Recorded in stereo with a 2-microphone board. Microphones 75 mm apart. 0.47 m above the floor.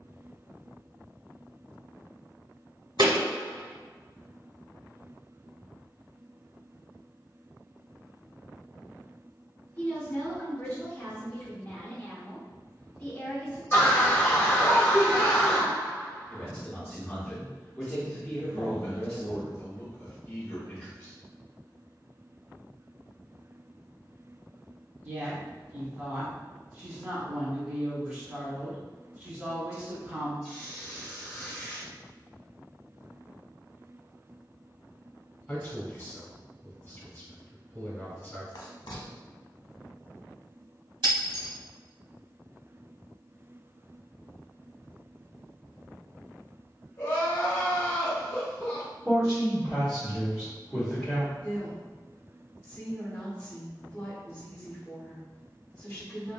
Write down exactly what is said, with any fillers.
You know, there's no um, original casting between man and animal. The area supports the cat. The rest, about two hundred, were taken to theater for Oh, opening that's more with a look of eager interest. Yet, he thought, she's not one to be overstartled. She's always so calm. I told you so, wailed the street inspector, pulling off his high. fourteen passengers with the cat. Ill. Seen or not seen, flight was easy for her, so she could not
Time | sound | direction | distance
3.0 | a thud | 80° right | 1.2 m
9.8 | a woman speaking | 25° left (ahead or behind) | 0.9 m
13.7 | a scream | 30° left (ahead or behind) | 0.8 m
16.3 | a man speaking | 15° left (ahead or behind) | 1.0 m
18.4 | a man speaking | 25° left (ahead or behind) | 1.4 m
25.0 | a woman speaking | 20° right (ahead or behind) | 0.9 m
30.4 | a squeak | 15° left (ahead or behind) | 1.5 m
35.5 | a man speaking | 25° left (ahead or behind) | 1.1 m
38.5 | writing | 70° left (ahead or behind) | 0.6 m
41.0 | breaking glass | 80° right | 1.4 m
47.0 | crying | 40° left (ahead or behind) | 1.0 m
49.0 | a woman speaking | 5° left (ahead or behind) | 1.4 m
51.4 | a woman speaking | 25° left (ahead or behind) | 0.9 m